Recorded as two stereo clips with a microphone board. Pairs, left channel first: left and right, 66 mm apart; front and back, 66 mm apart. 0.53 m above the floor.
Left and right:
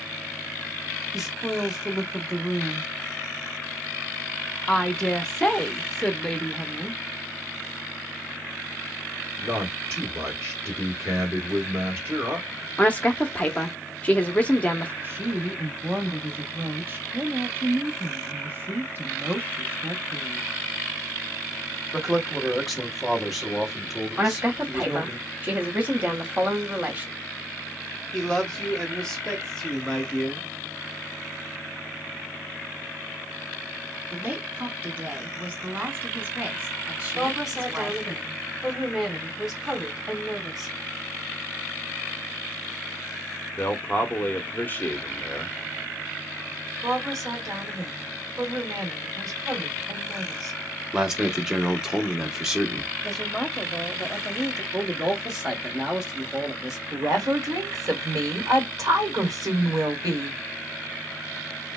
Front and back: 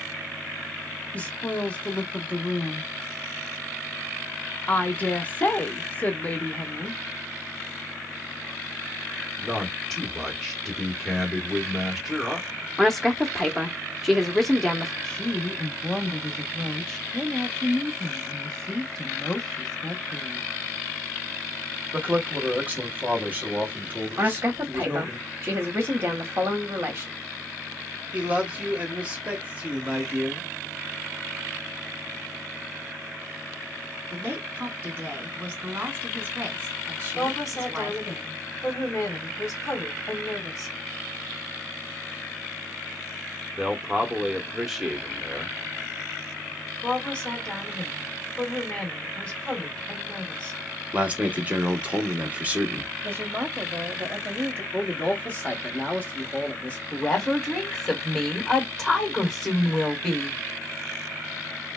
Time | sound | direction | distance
1.1 | a woman speaking | 15° right | 0.7 m
4.7 | a woman speaking | 20° left | 0.6 m
9.4 | a man speaking | 90° right | 1.6 m
12.8 | a woman speaking | 80° left | 0.6 m
15.0 | a woman speaking | 75° right | 0.7 m
21.9 | a man speaking | 175° right | 1.0 m
24.2 | a woman speaking | 145° right | 1.1 m
28.1 | a man speaking | 155° left | 0.9 m
34.1 | a woman speaking | 135° right | 1.7 m
37.1 | a woman speaking | 5° right | 1.4 m
43.6 | a man speaking | 100° left | 0.7 m
46.8 | a woman speaking | 70° right | 1.6 m
50.9 | a man speaking | 160° right | 0.7 m
53.0 | a woman speaking | 175° left | 0.8 m
54.7 | a man speaking | 15° right | 1.1 m
56.9 | a woman speaking | 85° right | 1.5 m